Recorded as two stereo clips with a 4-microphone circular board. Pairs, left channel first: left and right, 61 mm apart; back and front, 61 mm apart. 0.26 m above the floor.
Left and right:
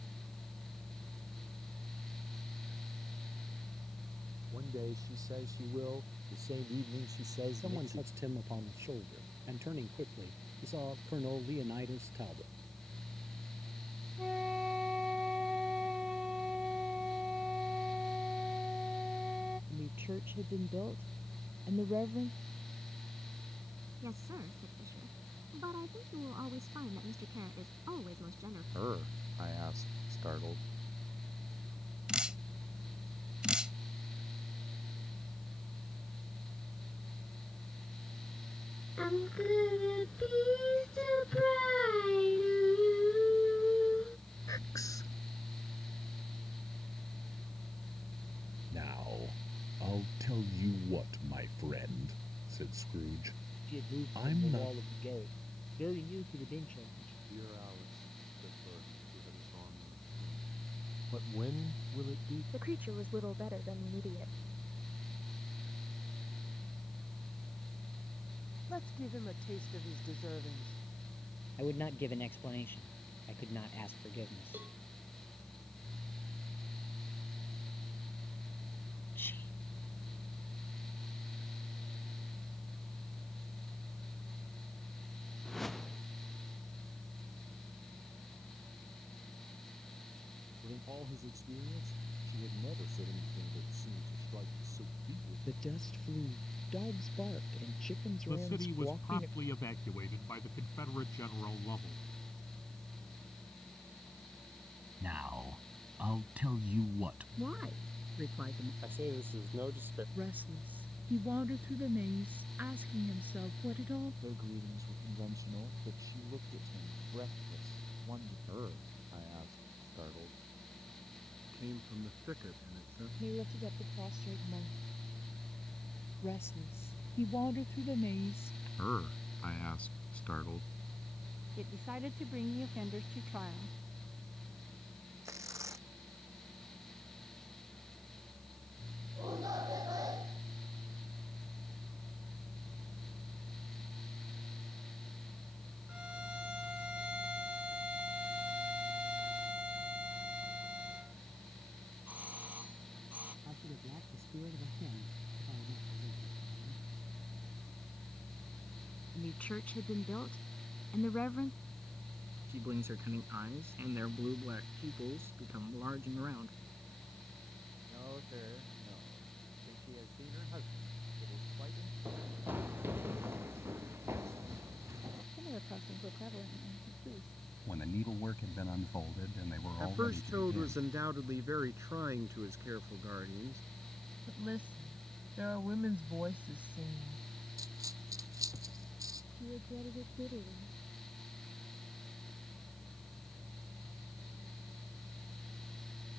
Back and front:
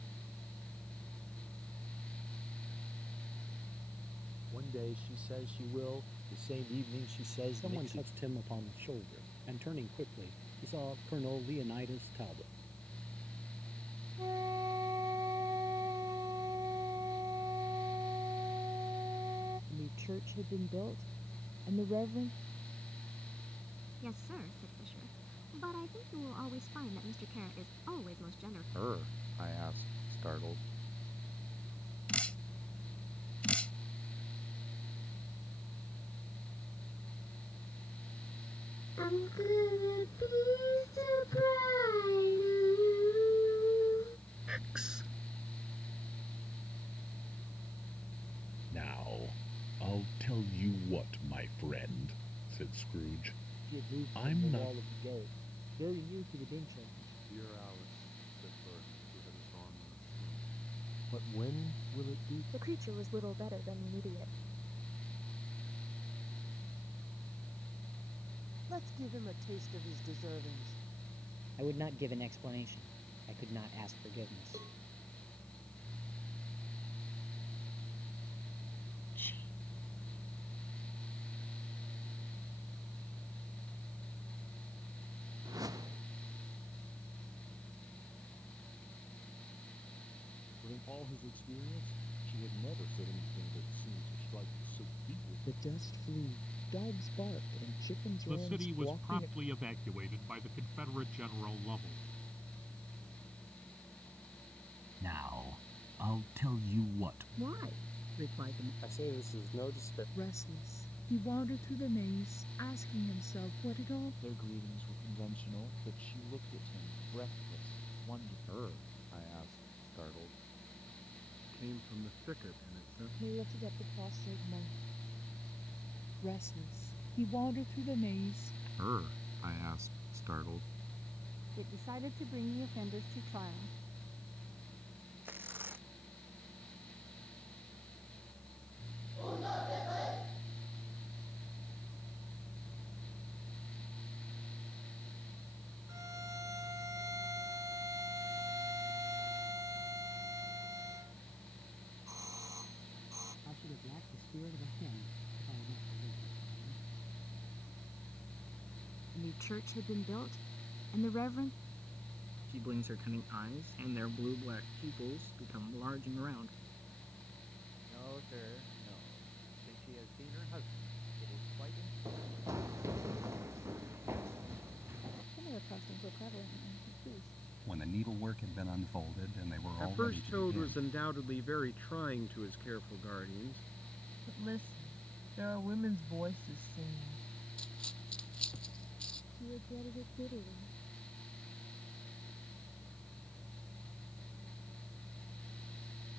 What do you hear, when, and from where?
4.5 s a man speaking: 65° right; by 8.1 s 85° right
7.6 s a man speaking: 50° right
14.2 s a flute: 10° right
19.7 s a woman speaking: 35° right
24.0 s a woman speaking: 75° right
28.7 s a man speaking: 60° right
32.1 s dripping: 145° right
39.0 s singing: 170° left
44.5 s whispering: 75° left
48.7 s a man speaking: 110° right
53.7 s a man speaking: 20° left
57.3 s a man speaking: 85° right
61.1 s a man speaking: 175° right
62.5 s a woman speaking: 30° right
68.7 s a woman speaking: 20° left
71.6 s a man speaking: 35° left
74.5 s a cowbell: 30° right
79.2 s whispering: 135° left
85.5 s a whoosh: 5° left
90.6 s a man speaking: 115° right
95.5 s a woman speaking: 175° left
98.3 s a man speaking: 70° left
105.0 s a man speaking: 30° right
107.4 s a woman speaking: 15° right
108.8 s a man speaking: 145° right
110.2 s a woman speaking: 150° right
114.2 s a man speaking: 110° right
118.5 s a man speaking: 95° right
121.5 s a man speaking: 45° right
123.2 s a woman speaking: 10° right
126.2 s a woman speaking: 135° left
128.8 s a man speaking: 25° left
131.6 s a woman speaking: 15° right
135.2 s tearing paper: 55° right
139.2 s a shout: 85° right
145.9 s a violin: 20° right
152.1 s a doorbell: 25° right
153.4 s a man speaking: 120° right
159.2 s a woman speaking: 155° left
162.5 s a man speaking: 45° right
167.9 s a man speaking: 65° right
172.1 s running footsteps: 30° right; by 175.2 s 50° right
175.4 s a woman speaking: 165° right
177.7 s a man speaking: 85° left
179.8 s a man speaking: 120° right
184.3 s a woman speaking: 35° right
187.6 s a dropped coin: 105° right
189.3 s a woman speaking: 160° right